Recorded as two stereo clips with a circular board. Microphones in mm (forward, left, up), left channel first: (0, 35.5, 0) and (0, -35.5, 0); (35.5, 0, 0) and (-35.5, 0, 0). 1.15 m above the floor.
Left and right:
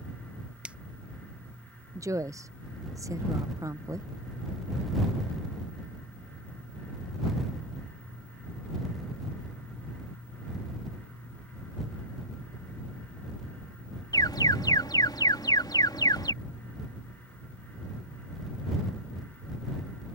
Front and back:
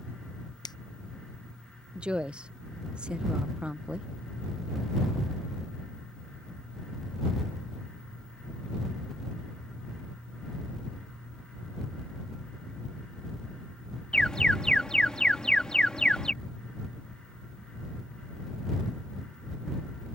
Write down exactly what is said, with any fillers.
Joyce, said Rob promptly.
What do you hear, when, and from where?
0.6 s a finger snap: 15° right
1.9 s a woman speaking: 110° right
14.1 s an alarm: 80° left